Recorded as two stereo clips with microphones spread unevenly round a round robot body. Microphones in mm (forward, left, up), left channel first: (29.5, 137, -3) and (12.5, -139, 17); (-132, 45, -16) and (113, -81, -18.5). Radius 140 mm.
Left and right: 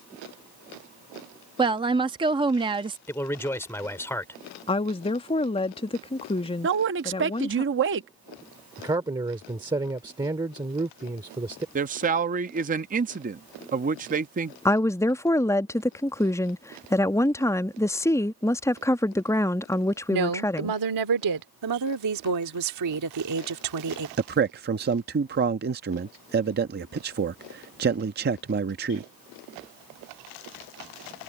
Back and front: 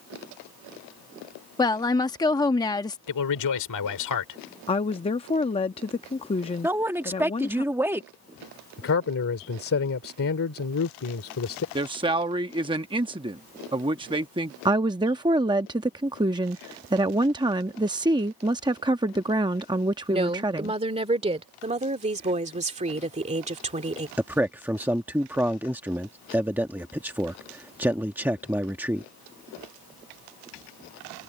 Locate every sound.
1.6 s a woman speaking: 150° right
3.1 s a man speaking: 165° left
4.7 s a woman speaking: 110° left
6.6 s a man speaking: 105° right
8.8 s a man speaking: 170° right
11.8 s a man speaking: 75° right
14.7 s a woman speaking: 30° left
20.1 s a woman speaking: 95° right
21.6 s a woman speaking: 90° right
24.2 s a man speaking: 105° right